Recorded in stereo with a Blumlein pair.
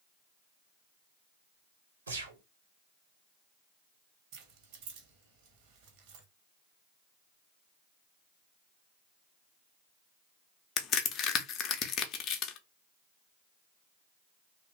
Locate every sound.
2.1 s a gunshot: 70° right, 1.0 m
4.3 s keys jangling: 45° right, 0.9 m
10.8 s a crack: 30° left, 0.6 m